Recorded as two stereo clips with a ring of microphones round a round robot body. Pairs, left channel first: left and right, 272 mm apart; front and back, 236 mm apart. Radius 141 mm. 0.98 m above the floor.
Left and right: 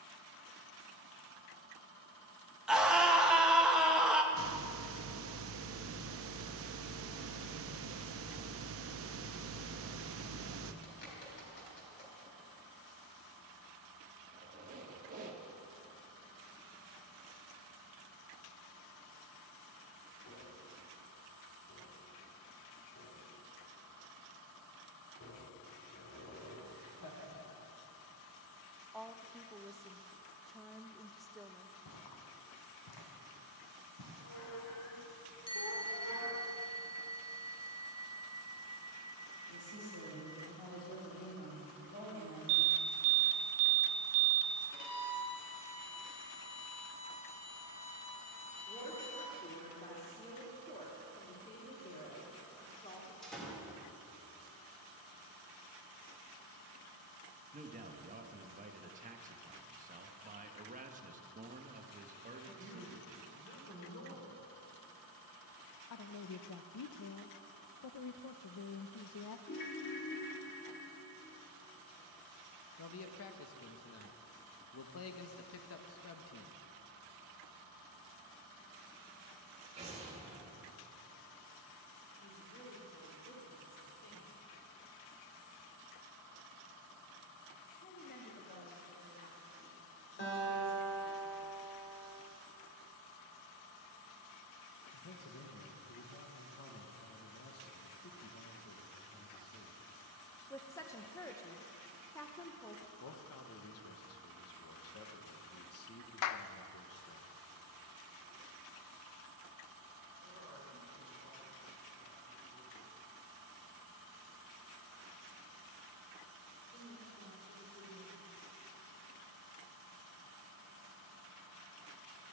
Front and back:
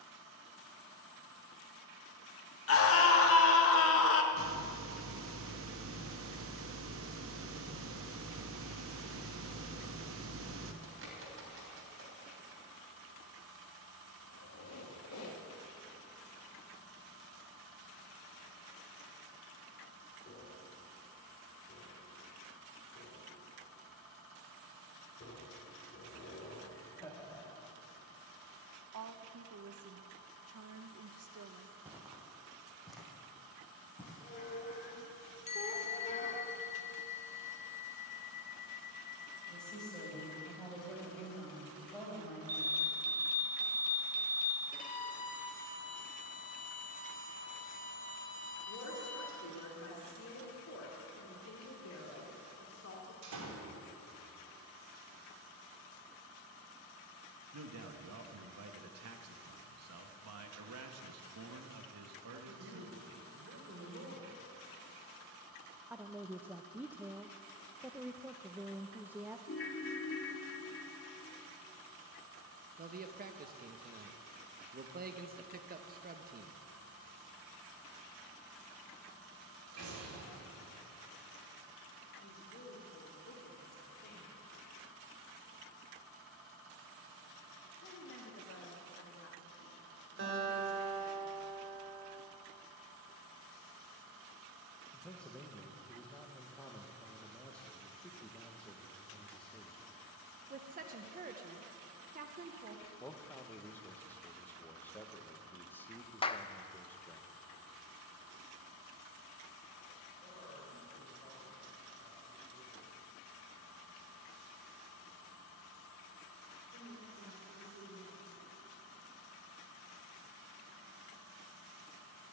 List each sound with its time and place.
2.7 s a scream: 5° right, 1.6 m
4.3 s a hiss: 135° right, 0.7 m
10.8 s a bird: 145° left, 3.5 m
14.3 s a squeak: 30° right, 1.4 m
20.2 s tapping: 50° left, 4 m
26.7 s laughter: 75° left, 2.5 m
28.9 s a woman speaking: straight behind, 0.7 m
31.9 s footsteps: 100° left, 3 m; by 34.2 s 80° left, 3.5 m
34.0 s a squeak: 55° left, 1.6 m
35.5 s a bell: 35° left, 0.9 m
39.5 s a woman speaking: 85° left, 4.5 m
42.5 s an alarm: 125° right, 1.9 m
44.7 s a violin: 55° left, 1.8 m
48.7 s a woman speaking: 20° left, 2.5 m
53.2 s a door slam: straight behind, 2.5 m
57.5 s a man speaking: 155° right, 1.0 m
62.5 s a man speaking: 140° left, 3.5 m
65.9 s a woman speaking: 100° left, 0.6 m
69.5 s a ringtone: 35° left, 1.3 m
72.8 s a man speaking: 130° left, 0.9 m
79.7 s an explosion: 155° right, 2 m
82.2 s a woman speaking: 45° left, 3 m
87.8 s a woman speaking: 30° left, 2 m
90.2 s a guitar: 140° left, 3 m
94.9 s a man speaking: 85° left, 1.2 m
100.5 s a woman speaking: 160° left, 0.9 m
103.0 s a man speaking: 80° left, 1.1 m
106.2 s a clap: 70° left, 0.6 m
110.2 s a man speaking: 60° left, 5.5 m
116.7 s a woman speaking: 145° left, 4 m